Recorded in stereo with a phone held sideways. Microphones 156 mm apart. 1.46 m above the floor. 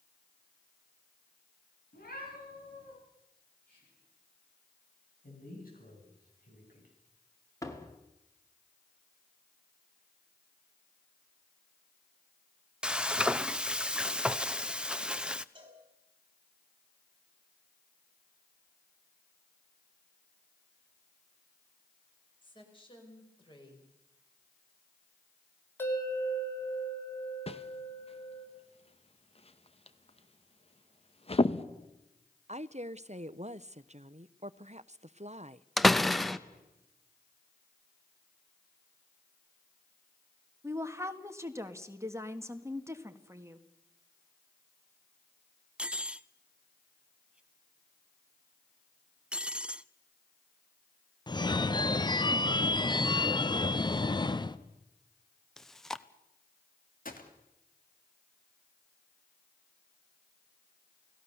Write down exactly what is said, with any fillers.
In these groves, he repeated. Section three. I dare say it was, said Johnny, or perhaps the fly. We will have Mister Darcy design something different for you.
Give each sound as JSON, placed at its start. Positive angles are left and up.
{"t": 1.9, "sound": "a cat meowing", "side_deg": 80, "distance_m": 8.0}
{"t": 3.6, "sound": "whispering", "side_deg": 80, "distance_m": 8.5}
{"t": 5.2, "sound": "a man speaking", "side_deg": 70, "distance_m": 9.5}
{"t": 7.6, "sound": "a door slam", "side_deg": 20, "distance_m": 2.5}
{"t": 12.8, "sound": "frying", "side_deg": -5, "distance_m": 0.7}
{"t": 15.6, "sound": "a cowbell", "side_deg": -30, "distance_m": 5.0}
{"t": 22.4, "sound": "a woman speaking", "side_deg": 30, "distance_m": 6.0}
{"t": 25.8, "sound": "a bell", "side_deg": 15, "distance_m": 5.0}
{"t": 27.5, "sound": "a whoosh", "side_deg": 40, "distance_m": 1.0}
{"t": 32.5, "sound": "a woman speaking", "side_deg": -45, "distance_m": 0.7}
{"t": 35.8, "sound": "a door slam", "side_deg": 0, "distance_m": 0.7}
{"t": 40.6, "sound": "a woman speaking", "side_deg": -15, "distance_m": 1.7}
{"t": 45.8, "sound": "cutlery clinking", "side_deg": -5, "distance_m": 0.5}
{"t": 51.3, "sound": "a phone ringing", "side_deg": 30, "distance_m": 0.7}
{"t": 55.6, "sound": "chewing", "side_deg": 5, "distance_m": 0.9}
{"t": 57.0, "sound": "a gunshot", "side_deg": 65, "distance_m": 3.0}